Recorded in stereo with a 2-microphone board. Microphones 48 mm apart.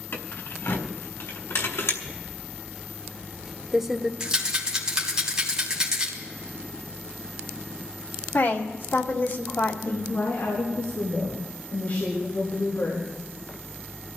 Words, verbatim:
This is the... Pray, stop and listen quietly. Lie out of the window in the shade of a blue bird.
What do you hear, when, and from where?
0.1 s keys jangling: 60° left (ahead or behind), 2 m; by 1.9 s 75° left (ahead or behind), 3 m
2.0 s typing on a keyboard: 10° right (ahead or behind), 0.9 m
4.2 s a rattle: 15° right (ahead or behind), 3 m
8.3 s a woman speaking: 65° left (ahead or behind), 2 m
9.8 s a woman speaking: 50° left (ahead or behind), 4 m